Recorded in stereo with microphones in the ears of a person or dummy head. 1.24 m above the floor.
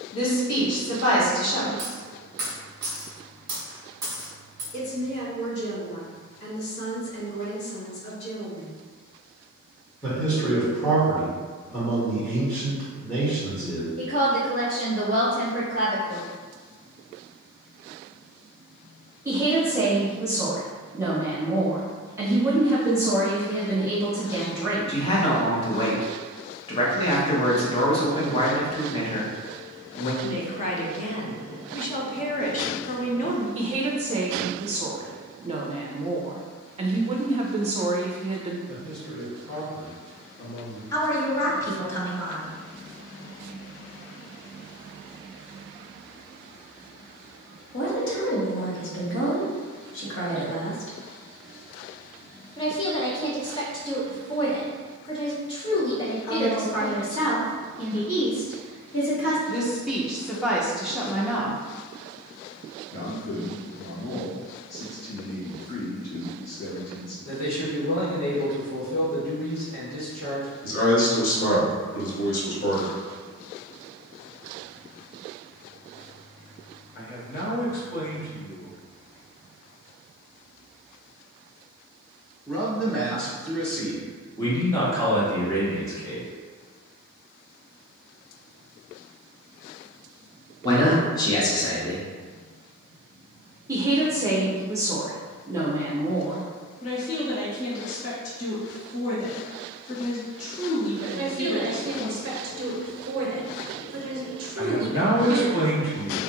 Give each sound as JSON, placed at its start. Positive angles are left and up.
{"t": 0.1, "sound": "a woman speaking", "side_deg": 75, "distance_m": 1.5}
{"t": 1.8, "sound": "a dropped coin", "side_deg": -10, "distance_m": 1.1}
{"t": 4.7, "sound": "a woman speaking", "side_deg": 75, "distance_m": 1.5}
{"t": 10.0, "sound": "a man speaking", "side_deg": 20, "distance_m": 1.1}
{"t": 14.0, "sound": "a woman speaking", "side_deg": 75, "distance_m": 1.8}
{"t": 19.2, "sound": "a woman speaking", "side_deg": -5, "distance_m": 1.2}
{"t": 24.9, "sound": "a man speaking", "side_deg": 40, "distance_m": 0.8}
{"t": 30.2, "sound": "a woman speaking", "side_deg": 35, "distance_m": 0.6}
{"t": 33.5, "sound": "a woman speaking", "side_deg": -25, "distance_m": 0.5}
{"t": 38.7, "sound": "a man speaking", "side_deg": 60, "distance_m": 1.3}
{"t": 40.9, "sound": "a woman speaking", "side_deg": 5, "distance_m": 0.9}
{"t": 47.7, "sound": "a woman speaking", "side_deg": 80, "distance_m": 1.2}
{"t": 52.6, "sound": "a woman speaking", "side_deg": 35, "distance_m": 0.7}
{"t": 56.3, "sound": "a woman speaking", "side_deg": 70, "distance_m": 2.0}
{"t": 59.5, "sound": "a woman speaking", "side_deg": 5, "distance_m": 0.5}
{"t": 62.9, "sound": "a man speaking", "side_deg": 75, "distance_m": 1.8}
{"t": 67.2, "sound": "a man speaking", "side_deg": 70, "distance_m": 1.7}
{"t": 70.6, "sound": "a man speaking", "side_deg": 40, "distance_m": 1.0}
{"t": 77.0, "sound": "a man speaking", "side_deg": 45, "distance_m": 0.7}
{"t": 82.5, "sound": "a man speaking", "side_deg": 10, "distance_m": 0.7}
{"t": 84.4, "sound": "a man speaking", "side_deg": 25, "distance_m": 1.0}
{"t": 90.6, "sound": "a man speaking", "side_deg": 15, "distance_m": 0.6}
{"t": 93.7, "sound": "a woman speaking", "side_deg": -15, "distance_m": 0.5}
{"t": 96.8, "sound": "a woman speaking", "side_deg": 35, "distance_m": 0.6}
{"t": 101.1, "sound": "a woman speaking", "side_deg": -40, "distance_m": 0.5}
{"t": 104.6, "sound": "a man speaking", "side_deg": 75, "distance_m": 1.9}